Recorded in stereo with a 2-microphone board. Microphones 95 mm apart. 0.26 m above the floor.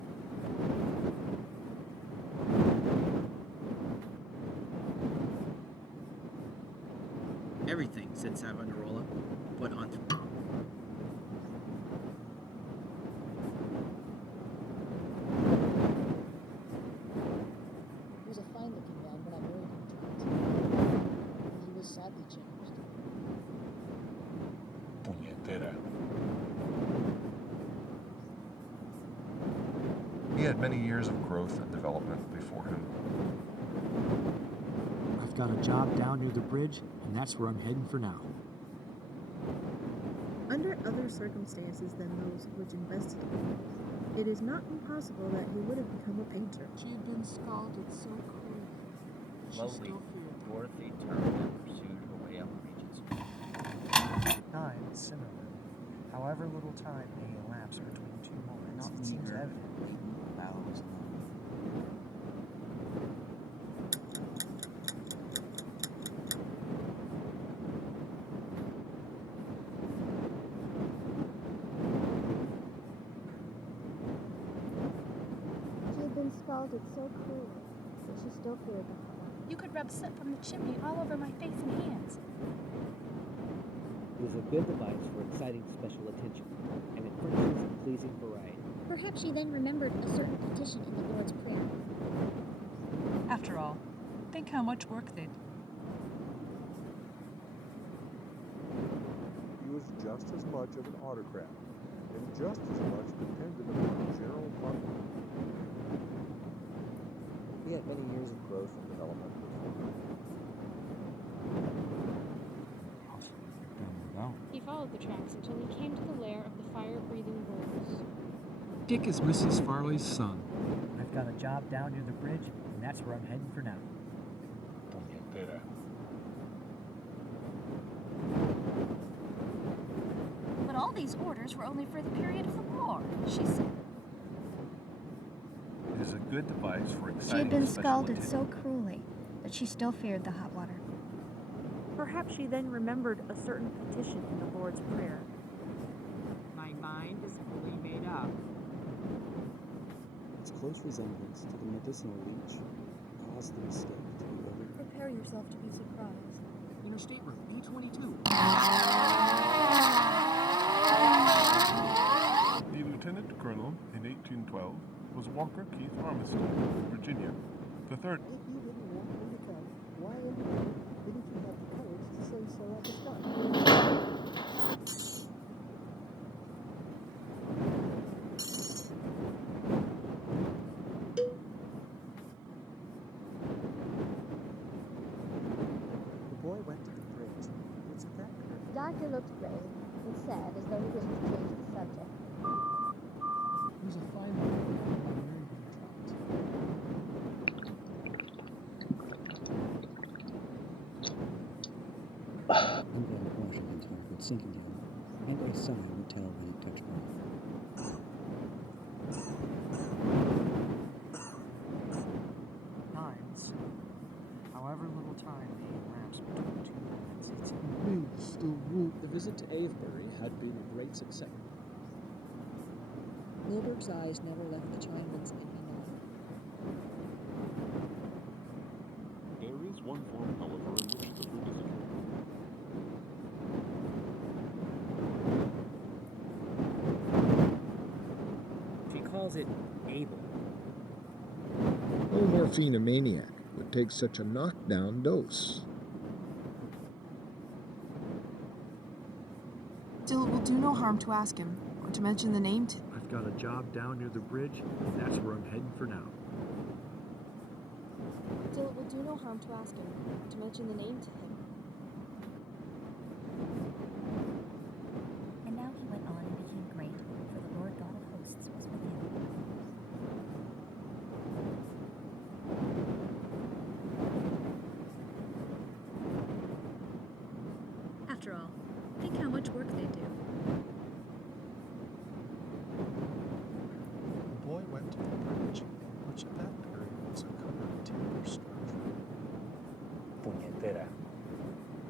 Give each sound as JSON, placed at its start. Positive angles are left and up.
{"t": 7.7, "sound": "a man speaking", "side_deg": -5}
{"t": 10.1, "sound": "a snare drum", "side_deg": 50}
{"t": 18.2, "sound": "a man speaking", "side_deg": 60}
{"t": 25.0, "sound": "a man speaking", "side_deg": 0}
{"t": 30.4, "sound": "a man speaking", "side_deg": 0}
{"t": 35.2, "sound": "a man speaking", "side_deg": -60}
{"t": 40.5, "sound": "a woman speaking", "side_deg": -40}
{"t": 46.8, "sound": "a woman speaking", "side_deg": -60}
{"t": 49.5, "sound": "a man speaking", "side_deg": -20}
{"t": 53.1, "sound": "a door slam", "side_deg": 10}
{"t": 54.5, "sound": "a man speaking", "side_deg": -30}
{"t": 58.7, "sound": "a man speaking", "side_deg": 45}
{"t": 63.9, "sound": "ticking", "side_deg": -40}
{"t": 75.9, "sound": "a woman speaking", "side_deg": 55}
{"t": 79.5, "sound": "a woman speaking", "side_deg": 5}
{"t": 84.2, "sound": "a man speaking", "side_deg": -20}
{"t": 88.9, "sound": "a woman speaking", "side_deg": 60}
{"t": 93.3, "sound": "a woman speaking", "side_deg": -10}
{"t": 99.6, "sound": "a man speaking", "side_deg": 35}
{"t": 107.7, "sound": "a man speaking", "side_deg": 35}
{"t": 112.8, "sound": "a man speaking", "side_deg": 25}
{"t": 114.5, "sound": "a woman speaking", "side_deg": -10}
{"t": 118.9, "sound": "a man speaking", "side_deg": 0}
{"t": 121.0, "sound": "a man speaking", "side_deg": -25}
{"t": 124.9, "sound": "a man speaking", "side_deg": -15}
{"t": 130.7, "sound": "a woman speaking", "side_deg": 0}
{"t": 135.9, "sound": "a man speaking", "side_deg": -25}
{"t": 137.3, "sound": "a woman speaking", "side_deg": 5}
{"t": 142.0, "sound": "a woman speaking", "side_deg": -20}
{"t": 146.5, "sound": "a woman speaking", "side_deg": 20}
{"t": 150.4, "sound": "a man speaking", "side_deg": 40}
{"t": 154.8, "sound": "a woman speaking", "side_deg": 25}
{"t": 156.8, "sound": "a man speaking", "side_deg": 55}
{"t": 158.2, "sound": "a zipper", "side_deg": -50}
{"t": 162.7, "sound": "a man speaking", "side_deg": -25}
{"t": 168.3, "sound": "a man speaking", "side_deg": 50}
{"t": 172.8, "sound": "a sliding door", "side_deg": 55}
{"t": 174.9, "sound": "cutlery clinking", "side_deg": -45}
{"t": 181.2, "sound": "a cowbell", "side_deg": -10}
{"t": 186.3, "sound": "a man speaking", "side_deg": -40}
{"t": 188.7, "sound": "a woman speaking", "side_deg": -5}
{"t": 192.4, "sound": "a siren", "side_deg": -20}
{"t": 193.8, "sound": "a man speaking", "side_deg": 50}
{"t": 197.5, "sound": "a gasp", "side_deg": 75}
{"t": 202.9, "sound": "a man speaking", "side_deg": 75}
{"t": 207.8, "sound": "a cough", "side_deg": 25}
{"t": 212.9, "sound": "a man speaking", "side_deg": -25}
{"t": 217.6, "sound": "a man speaking", "side_deg": 10}
{"t": 219.0, "sound": "a man speaking", "side_deg": 50}
{"t": 223.5, "sound": "a woman speaking", "side_deg": 75}
{"t": 229.4, "sound": "a man speaking", "side_deg": -20}
{"t": 230.8, "sound": "a crack", "side_deg": 20}
{"t": 238.9, "sound": "a man speaking", "side_deg": -25}
{"t": 242.1, "sound": "a man speaking", "side_deg": 60}
{"t": 250.1, "sound": "a woman speaking", "side_deg": -50}
{"t": 252.9, "sound": "a man speaking", "side_deg": 15}
{"t": 258.5, "sound": "a woman speaking", "side_deg": -50}
{"t": 265.5, "sound": "a woman speaking", "side_deg": -20}
{"t": 278.1, "sound": "a woman speaking", "side_deg": -5}
{"t": 284.3, "sound": "a man speaking", "side_deg": 0}
{"t": 290.2, "sound": "a man speaking", "side_deg": -10}